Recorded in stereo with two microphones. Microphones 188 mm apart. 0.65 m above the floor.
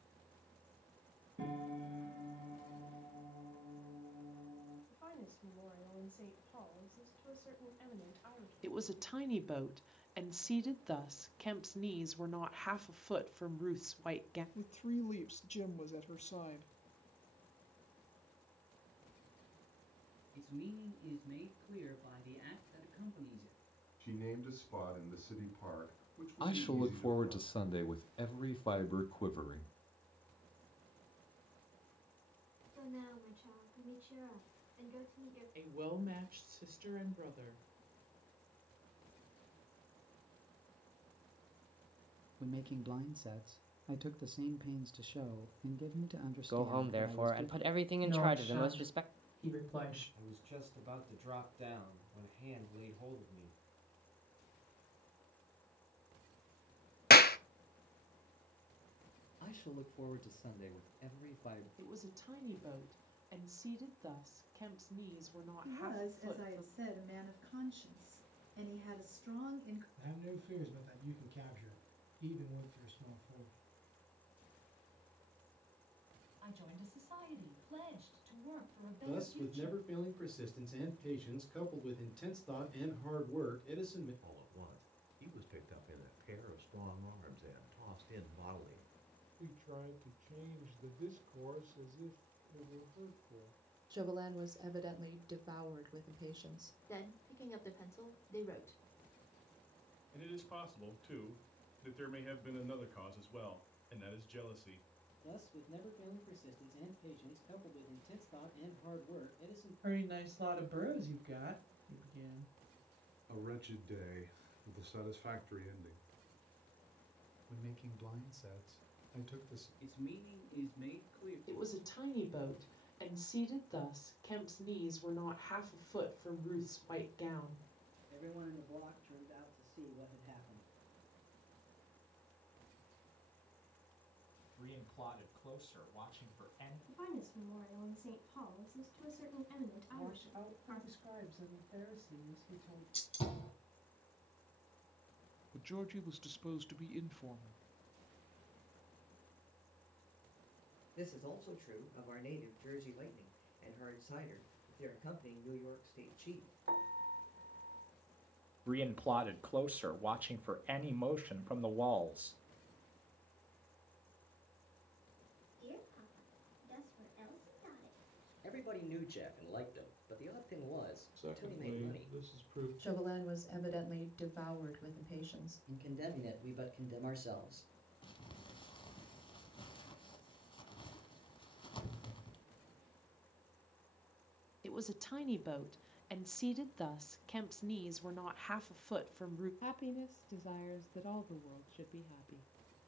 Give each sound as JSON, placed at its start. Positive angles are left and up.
{"t": 1.4, "sound": "a piano", "side_deg": -85, "distance_m": 4.5}
{"t": 4.9, "sound": "a woman speaking", "side_deg": 5, "distance_m": 3.5}
{"t": 8.6, "sound": "a woman speaking", "side_deg": 0, "distance_m": 0.8}
{"t": 14.6, "sound": "a woman speaking", "side_deg": 35, "distance_m": 0.7}
{"t": 20.3, "sound": "a man speaking", "side_deg": -60, "distance_m": 3.5}
{"t": 24.0, "sound": "a man speaking", "side_deg": 10, "distance_m": 4.5}
{"t": 26.4, "sound": "a man speaking", "side_deg": 25, "distance_m": 0.9}
{"t": 32.8, "sound": "a woman speaking", "side_deg": -10, "distance_m": 3.0}
{"t": 35.5, "sound": "a woman speaking", "side_deg": -50, "distance_m": 1.6}
{"t": 42.4, "sound": "a man speaking", "side_deg": -25, "distance_m": 0.6}
{"t": 46.5, "sound": "a man speaking", "side_deg": -30, "distance_m": 0.5}
{"t": 48.0, "sound": "a woman speaking", "side_deg": 10, "distance_m": 4.0}
{"t": 50.1, "sound": "a man speaking", "side_deg": -35, "distance_m": 3.0}
{"t": 57.1, "sound": "a clap", "side_deg": 55, "distance_m": 0.5}
{"t": 59.4, "sound": "a man speaking", "side_deg": 45, "distance_m": 0.9}
{"t": 61.8, "sound": "a woman speaking", "side_deg": -15, "distance_m": 1.3}
{"t": 65.6, "sound": "a woman speaking", "side_deg": -70, "distance_m": 4.5}
{"t": 70.0, "sound": "a man speaking", "side_deg": -70, "distance_m": 3.5}
{"t": 76.4, "sound": "a woman speaking", "side_deg": -30, "distance_m": 4.5}
{"t": 79.0, "sound": "a man speaking", "side_deg": 5, "distance_m": 2.0}
{"t": 84.2, "sound": "a man speaking", "side_deg": -60, "distance_m": 1.6}
{"t": 89.4, "sound": "a man speaking", "side_deg": -40, "distance_m": 1.7}
{"t": 93.9, "sound": "a woman speaking", "side_deg": -20, "distance_m": 1.7}
{"t": 96.9, "sound": "a woman speaking", "side_deg": 15, "distance_m": 1.9}
{"t": 100.1, "sound": "a man speaking", "side_deg": 0, "distance_m": 2.0}
{"t": 105.2, "sound": "a man speaking", "side_deg": 25, "distance_m": 1.5}
{"t": 109.8, "sound": "a woman speaking", "side_deg": -60, "distance_m": 3.0}
{"t": 113.3, "sound": "a man speaking", "side_deg": -60, "distance_m": 1.7}
{"t": 117.5, "sound": "a man speaking", "side_deg": 0, "distance_m": 2.5}
{"t": 119.8, "sound": "a man speaking", "side_deg": 75, "distance_m": 2.0}
{"t": 121.5, "sound": "a woman speaking", "side_deg": 20, "distance_m": 2.5}
{"t": 128.1, "sound": "a man speaking", "side_deg": -40, "distance_m": 1.5}
{"t": 134.6, "sound": "a man speaking", "side_deg": 25, "distance_m": 4.5}
{"t": 136.9, "sound": "a woman speaking", "side_deg": 10, "distance_m": 4.5}
{"t": 139.9, "sound": "a woman speaking", "side_deg": -30, "distance_m": 4.5}
{"t": 142.9, "sound": "a gunshot", "side_deg": 30, "distance_m": 3.0}
{"t": 145.5, "sound": "a woman speaking", "side_deg": 0, "distance_m": 0.6}
{"t": 151.0, "sound": "a man speaking", "side_deg": 45, "distance_m": 2.5}
{"t": 156.7, "sound": "a piano", "side_deg": -70, "distance_m": 1.1}
{"t": 158.7, "sound": "a man speaking", "side_deg": -10, "distance_m": 0.8}
{"t": 165.6, "sound": "a woman speaking", "side_deg": -75, "distance_m": 4.0}
{"t": 168.4, "sound": "a man speaking", "side_deg": 55, "distance_m": 1.8}
{"t": 171.2, "sound": "a man speaking", "side_deg": -35, "distance_m": 2.0}
{"t": 172.8, "sound": "a woman speaking", "side_deg": 5, "distance_m": 2.0}
{"t": 175.7, "sound": "a man speaking", "side_deg": -50, "distance_m": 2.0}
{"t": 178.0, "sound": "crumpling", "side_deg": 25, "distance_m": 0.9}
{"t": 184.6, "sound": "a woman speaking", "side_deg": 0, "distance_m": 0.8}
{"t": 189.6, "sound": "a woman speaking", "side_deg": 40, "distance_m": 0.6}